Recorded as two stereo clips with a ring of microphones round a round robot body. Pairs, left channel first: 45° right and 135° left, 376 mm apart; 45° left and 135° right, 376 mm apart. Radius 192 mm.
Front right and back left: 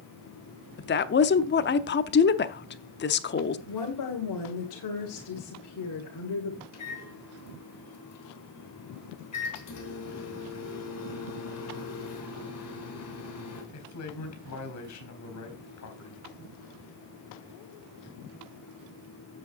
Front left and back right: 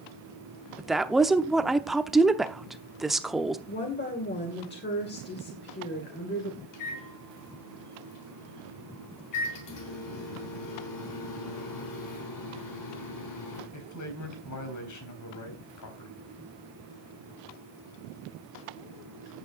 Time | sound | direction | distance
0.8 | a woman speaking | 45° right | 0.7 m
3.7 | a woman speaking | 15° right | 2 m
6.7 | a microwave | 5° left | 3.5 m
13.7 | a man speaking | 5° left | 3.5 m